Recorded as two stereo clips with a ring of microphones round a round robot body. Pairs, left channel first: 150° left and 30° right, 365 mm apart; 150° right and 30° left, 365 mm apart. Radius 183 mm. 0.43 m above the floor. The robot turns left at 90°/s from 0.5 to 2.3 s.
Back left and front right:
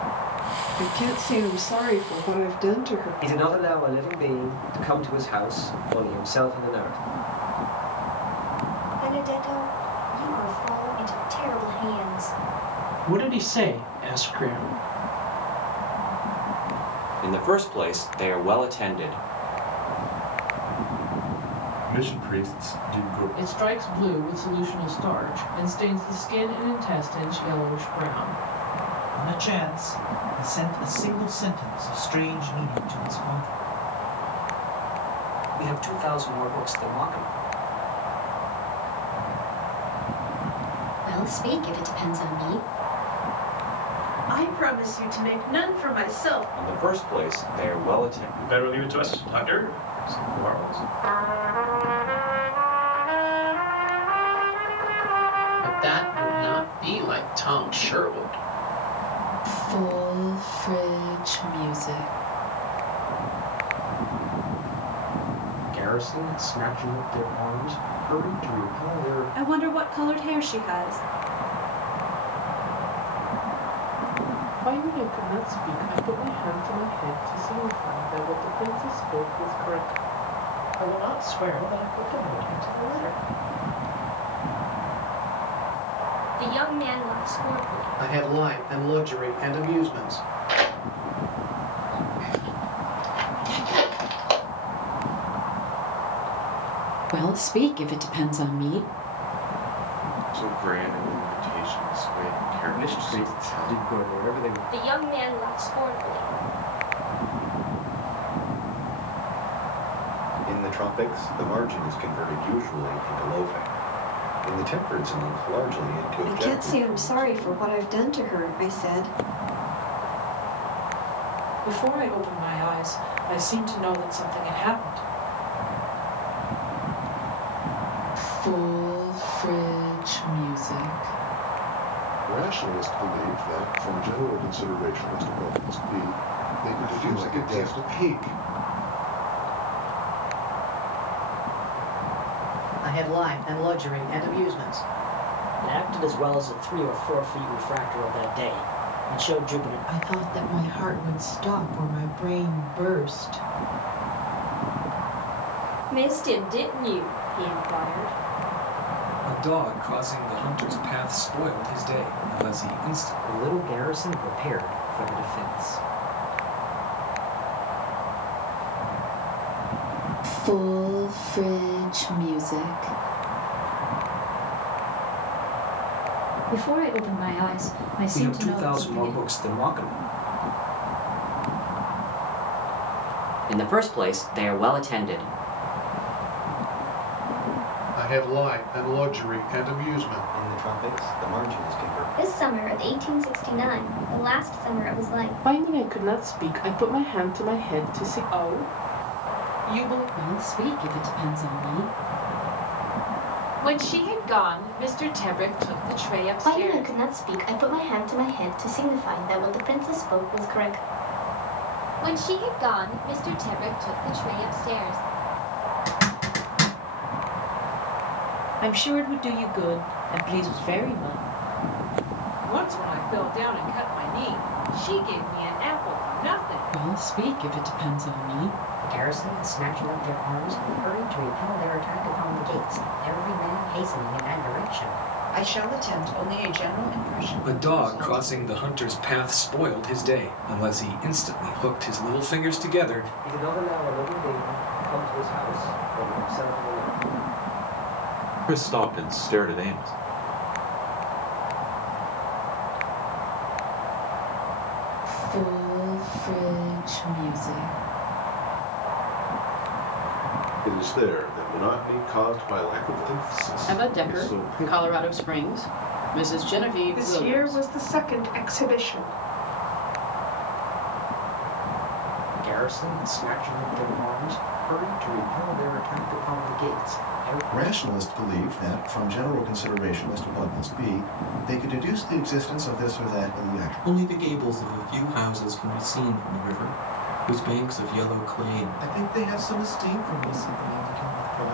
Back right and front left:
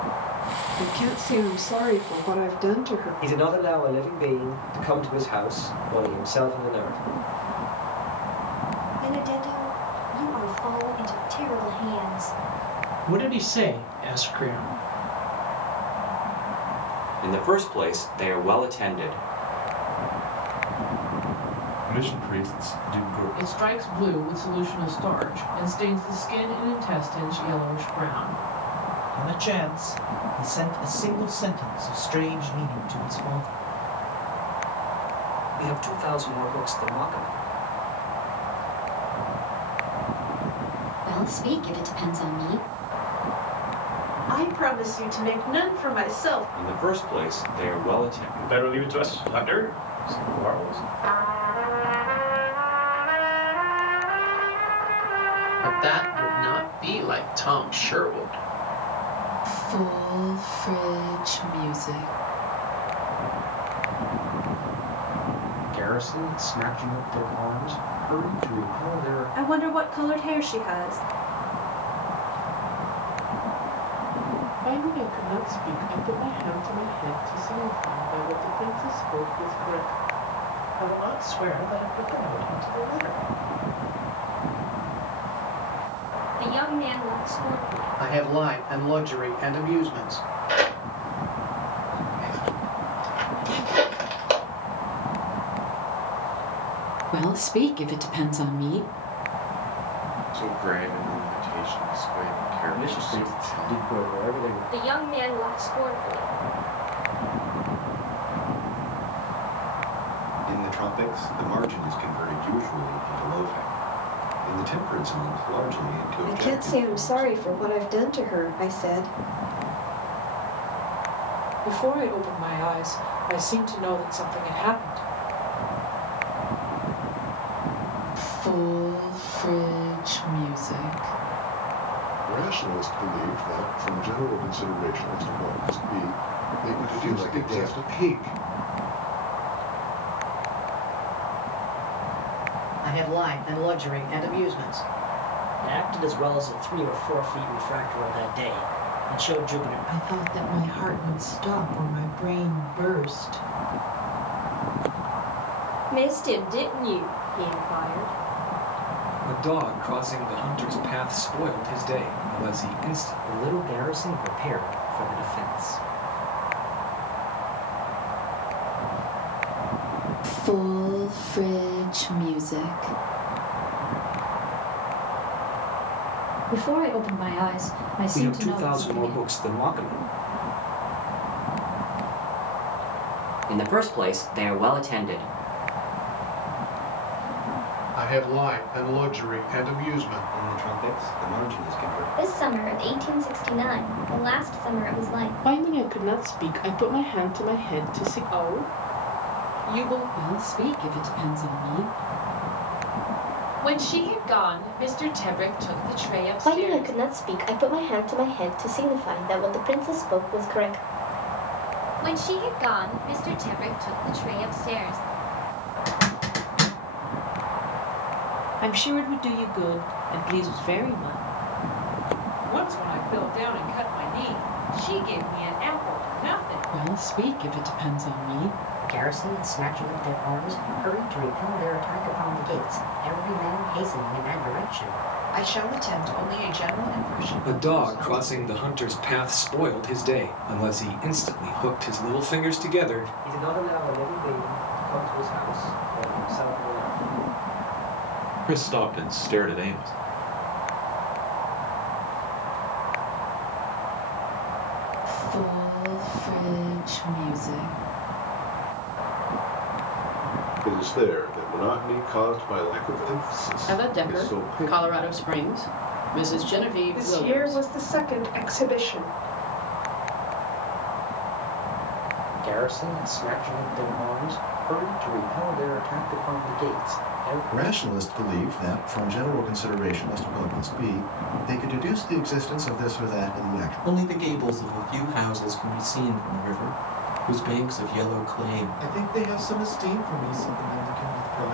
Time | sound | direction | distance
0.8 | a woman speaking | 120° right | 1.2 m
3.2 | a man speaking | straight behind | 1.6 m
9.0 | a woman speaking | 175° left | 3 m
13.1 | a man speaking | 5° right | 1.4 m
17.2 | a man speaking | 175° right | 1.1 m
21.9 | a man speaking | 150° left | 2.5 m
23.4 | a woman speaking | 155° left | 2.5 m
29.1 | a man speaking | 145° left | 3 m
35.6 | a man speaking | 165° left | 2 m
41.0 | a woman speaking | 175° left | 2.5 m
44.3 | a woman speaking | straight behind | 2.5 m
46.5 | a man speaking | 155° left | 2 m
48.4 | a man speaking | 170° left | 2.5 m
51.0 | a trumpet | straight ahead | 1.0 m
55.6 | a woman speaking | 175° left | 2.5 m
59.5 | a woman speaking | 165° right | 1.7 m
65.6 | a man speaking | 175° left | 2.5 m
69.3 | a woman speaking | 75° right | 0.9 m
74.7 | a woman speaking | 40° left | 1.3 m
80.8 | a woman speaking | 160° left | 3 m
86.4 | a woman speaking | 30° right | 1.0 m
88.0 | a man speaking | 10° left | 1.1 m
90.5 | tearing paper | 35° right | 1.2 m
97.1 | a woman speaking | straight behind | 0.8 m
100.3 | a man speaking | 5° right | 0.8 m
102.8 | a man speaking | 140° left | 1.2 m
104.7 | a woman speaking | 155° left | 1.8 m
110.5 | a man speaking | 50° left | 1.4 m
116.3 | a woman speaking | 130° left | 1.4 m
121.7 | a woman speaking | 40° right | 1.3 m
128.2 | a woman speaking | 175° left | 1.7 m
132.3 | a man speaking | 95° right | 0.9 m
136.8 | a man speaking | 90° right | 1.0 m
142.8 | a man speaking | 155° left | 1.8 m
145.6 | a man speaking | 35° left | 0.9 m
149.9 | a woman speaking | 65° left | 1.5 m
155.9 | a woman speaking | 75° right | 1.2 m
159.3 | a man speaking | 65° right | 1.2 m
163.3 | a man speaking | 50° left | 0.9 m
170.2 | a woman speaking | 90° right | 0.8 m
176.5 | a woman speaking | 110° left | 1.0 m
178.1 | a man speaking | 155° left | 1.0 m
183.5 | a man speaking | 60° left | 0.9 m
188.0 | a man speaking | 150° right | 1.4 m
190.3 | a man speaking | 95° right | 1.3 m
192.2 | a woman speaking | 140° left | 2 m
195.4 | a woman speaking | 105° right | 0.7 m
198.3 | a woman speaking | 45° right | 1.0 m
200.2 | a woman speaking | 160° right | 1.7 m
203.6 | a woman speaking | straight behind | 1.7 m
206.4 | a woman speaking | 35° right | 1.2 m
212.0 | a woman speaking | 35° left | 0.9 m
215.9 | a zipper | 170° right | 1.9 m
218.6 | a woman speaking | 175° left | 0.7 m
222.5 | a woman speaking | straight behind | 1.6 m
226.7 | a woman speaking | 160° right | 1.8 m
228.8 | a man speaking | 175° left | 3 m
235.3 | a woman speaking | 80° right | 1.3 m
237.4 | a man speaking | 155° left | 1.2 m
243.2 | a man speaking | 70° left | 1.2 m
248.5 | a man speaking | 40° left | 0.7 m
255.1 | a woman speaking | 165° right | 1.5 m
260.6 | a man speaking | 140° left | 0.9 m
263.7 | a woman speaking | straight behind | 1.0 m
266.9 | a woman speaking | 135° left | 1.7 m
272.3 | a man speaking | 45° right | 1.3 m
277.5 | a man speaking | 145° left | 2.5 m
283.9 | a man speaking | 175° right | 2.5 m
288.8 | a man speaking | 130° left | 2.5 m